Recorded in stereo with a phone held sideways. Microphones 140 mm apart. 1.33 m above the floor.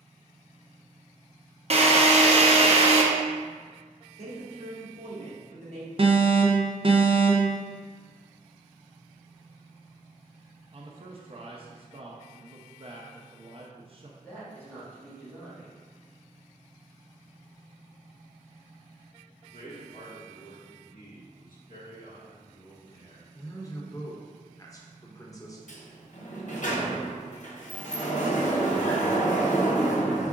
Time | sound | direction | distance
1.7 | a drill | 50° right (ahead or behind) | 0.6 m
4.2 | a woman speaking | 55° right (ahead or behind) | 1.4 m
6.0 | an alarm | 40° right (ahead or behind) | 0.6 m
10.7 | a man speaking | 40° right (ahead or behind) | 0.5 m
14.2 | a woman speaking | 10° left (ahead or behind) | 1.8 m
19.4 | a man speaking | 75° left (ahead or behind) | 1.6 m
23.4 | a man speaking | 25° left (ahead or behind) | 0.6 m
25.7 | a sliding door | 65° left (ahead or behind) | 0.7 m